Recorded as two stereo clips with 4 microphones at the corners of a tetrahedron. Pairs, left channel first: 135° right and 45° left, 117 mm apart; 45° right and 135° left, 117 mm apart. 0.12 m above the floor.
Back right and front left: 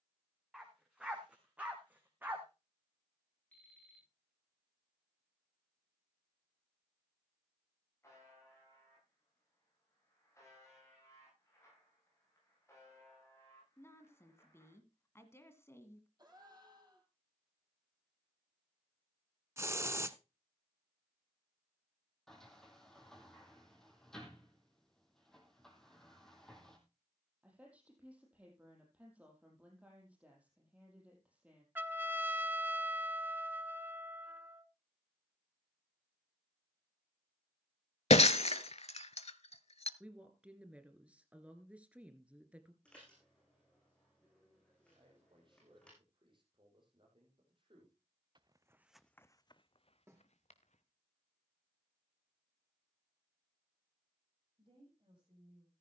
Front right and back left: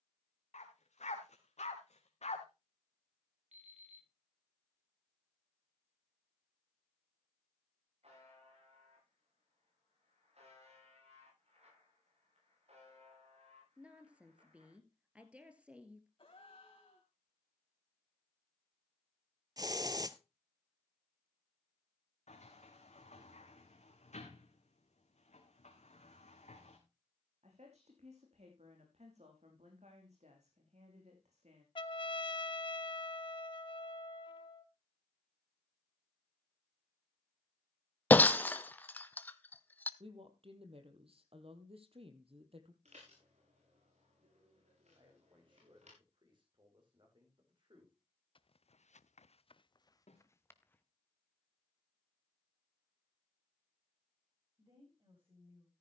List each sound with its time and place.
0.5 s a dog barking: 40° right, 3.5 m; by 2.5 s 25° right, 3 m
3.5 s an alarm clock: 150° left, 7.5 m
8.0 s a buzzer: 160° left, 9.5 m
13.8 s a woman speaking: 160° right, 1.8 m
16.2 s a gasp: 10° right, 4 m
19.6 s a hiss: 100° left, 0.6 m
22.3 s a sliding door: 50° right, 3 m
27.4 s a woman speaking: 125° left, 5 m
31.8 s a trumpet: 25° right, 0.6 m
38.1 s breaking glass: 120° right, 0.5 m
40.0 s a woman speaking: 125° left, 2.0 m
42.9 s dishes clattering: 145° left, 7 m
44.9 s a man speaking: 90° left, 6 m
48.4 s footsteps: 5° right, 0.9 m; by 50.8 s 120° right, 1.7 m
50.1 s a snare drum: 20° right, 5 m
54.6 s a woman speaking: 90° left, 8 m